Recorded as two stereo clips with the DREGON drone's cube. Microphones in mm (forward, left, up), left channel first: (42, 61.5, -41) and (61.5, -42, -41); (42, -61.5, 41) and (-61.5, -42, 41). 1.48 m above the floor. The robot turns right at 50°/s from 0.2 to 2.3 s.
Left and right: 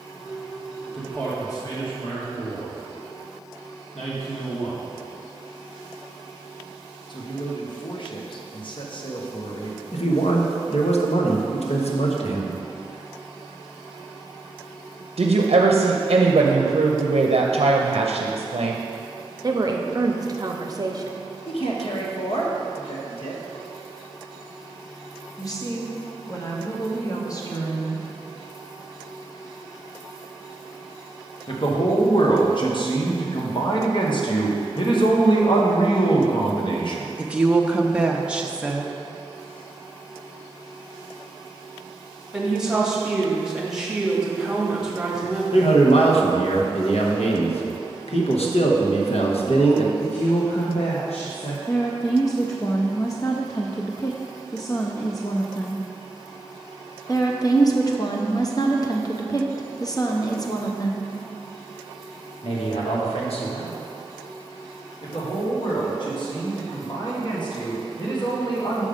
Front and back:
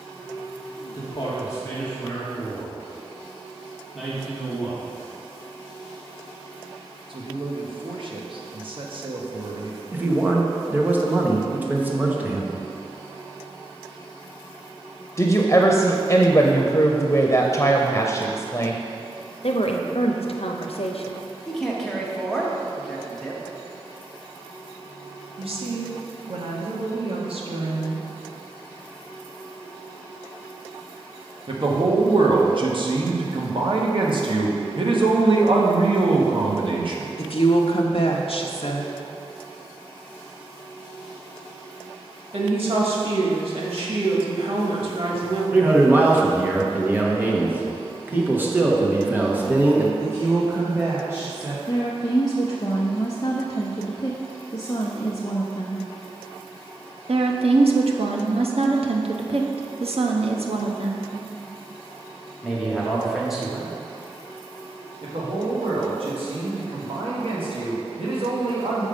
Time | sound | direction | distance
0.9 | a man speaking | 15° left | 1.5 m
7.1 | a man speaking | 140° left | 1.0 m
9.9 | a man speaking | 95° left | 0.9 m
15.2 | a woman speaking | 70° right | 0.6 m
19.4 | a woman speaking | 25° right | 0.7 m
21.5 | a man speaking | 75° left | 1.3 m
25.4 | a woman speaking | 155° left | 1.2 m
31.5 | a man speaking | 140° left | 1.1 m
37.2 | a woman speaking | straight ahead | 0.6 m
42.3 | a woman speaking | 165° right | 1.6 m
45.5 | a man speaking | 100° left | 1.0 m
50.0 | a woman speaking | 105° left | 0.9 m
51.7 | a woman speaking | 40° left | 0.6 m
57.1 | a woman speaking | 150° left | 0.8 m
62.4 | a man speaking | 80° left | 1.5 m
65.0 | a man speaking | 145° left | 1.4 m